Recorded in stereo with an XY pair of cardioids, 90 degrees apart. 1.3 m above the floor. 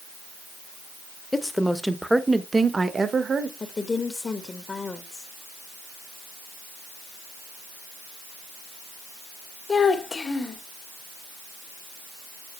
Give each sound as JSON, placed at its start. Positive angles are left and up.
{"t": 1.3, "sound": "a woman speaking", "azimuth_deg": 15, "distance_m": 1.4}
{"t": 3.6, "sound": "a woman speaking", "azimuth_deg": 30, "distance_m": 1.7}
{"t": 9.7, "sound": "a child speaking", "azimuth_deg": 40, "distance_m": 1.9}